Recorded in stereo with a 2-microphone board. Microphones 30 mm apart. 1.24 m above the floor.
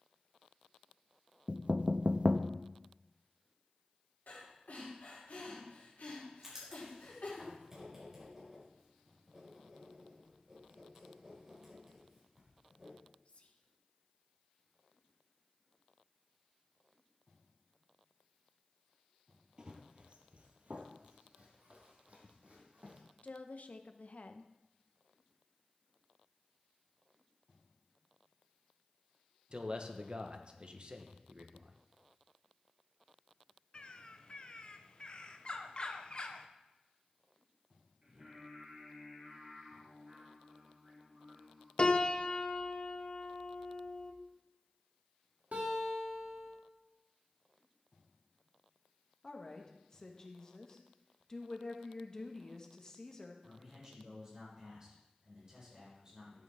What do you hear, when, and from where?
1.5 s knocking: 45° right (ahead or behind), 0.6 m
4.3 s breathing: 70° left (ahead or behind), 4.5 m
6.4 s writing: 15° right (ahead or behind), 5 m
13.2 s whispering: 45° left (ahead or behind), 1.4 m
19.6 s running footsteps: 35° right (ahead or behind), 1.7 m; by 23.0 s 55° right (ahead or behind), 4 m
23.2 s a woman speaking: 60° left (ahead or behind), 0.8 m
29.5 s a man speaking: 40° right (ahead or behind), 1.1 m
33.7 s a bird: 40° left (ahead or behind), 0.8 m
38.0 s singing: 20° right (ahead or behind), 4 m
41.8 s a piano: 35° left (ahead or behind), 0.7 m
45.5 s a guitar: 65° right (ahead or behind), 2.5 m
49.2 s a woman speaking: 20° left (ahead or behind), 1.5 m
53.4 s a man speaking: 25° right (ahead or behind), 4.5 m